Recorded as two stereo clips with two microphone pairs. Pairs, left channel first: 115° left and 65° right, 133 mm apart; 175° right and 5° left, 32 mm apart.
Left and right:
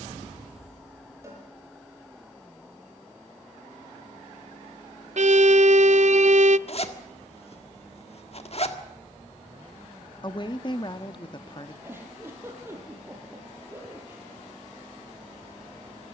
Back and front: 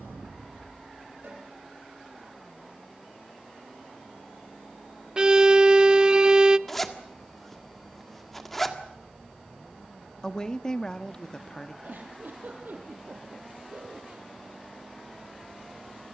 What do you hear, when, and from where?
1.2 s a cowbell: straight ahead, 7 m
5.2 s a violin: 55° right, 0.5 m
6.7 s a zipper: 105° left, 1.6 m
10.2 s a woman speaking: 135° left, 0.8 m
11.8 s a giggle: 5° left, 4.5 m